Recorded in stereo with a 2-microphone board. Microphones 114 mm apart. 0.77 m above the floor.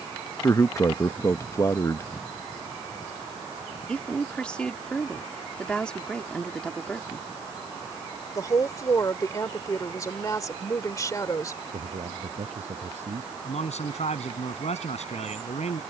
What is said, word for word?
Her Hoopdriver felt flattered. If we pursued further, the boughs would break under the double burden. The whole floor of the amphitheater was a mass of moving shadows. Among some tribes of northwestern Australia, the rain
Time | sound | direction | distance
0.4 | a man speaking | 25° left (ahead or behind) | ?
3.9 | a woman speaking | 10° left (ahead or behind) | ?
8.3 | a woman speaking | 30° left (ahead or behind) | ?
11.7 | a man speaking | 85° right | ?
13.4 | a man speaking | 80° left | ?